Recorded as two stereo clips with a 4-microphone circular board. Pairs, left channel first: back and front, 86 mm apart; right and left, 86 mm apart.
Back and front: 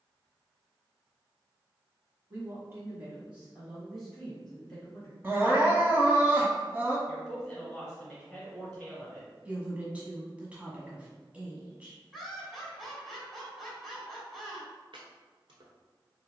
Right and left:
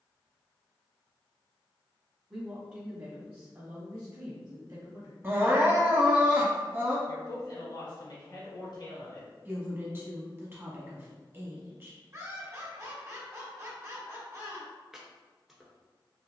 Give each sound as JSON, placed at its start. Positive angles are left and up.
{"t": 2.3, "sound": "a woman speaking", "azimuth_deg": 10, "distance_m": 1.3}
{"t": 5.2, "sound": "crying", "azimuth_deg": 45, "distance_m": 0.8}
{"t": 7.1, "sound": "a woman speaking", "azimuth_deg": -95, "distance_m": 1.9}
{"t": 9.4, "sound": "a woman speaking", "azimuth_deg": 60, "distance_m": 1.1}
{"t": 12.1, "sound": "laughter", "azimuth_deg": 90, "distance_m": 1.2}
{"t": 14.9, "sound": "chopping", "azimuth_deg": 5, "distance_m": 0.9}